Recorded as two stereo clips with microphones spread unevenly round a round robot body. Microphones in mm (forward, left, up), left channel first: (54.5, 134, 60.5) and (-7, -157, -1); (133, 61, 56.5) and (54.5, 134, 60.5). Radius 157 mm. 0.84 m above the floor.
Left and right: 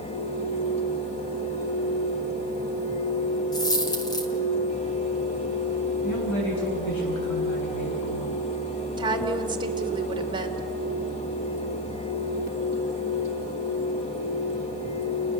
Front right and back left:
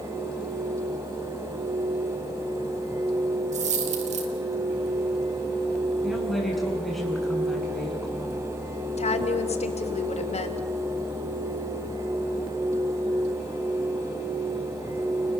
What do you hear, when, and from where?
3.5 s a dropped coin: 155° left, 2.0 m
6.0 s a woman speaking: 45° left, 8 m
9.0 s a woman speaking: 30° right, 2.5 m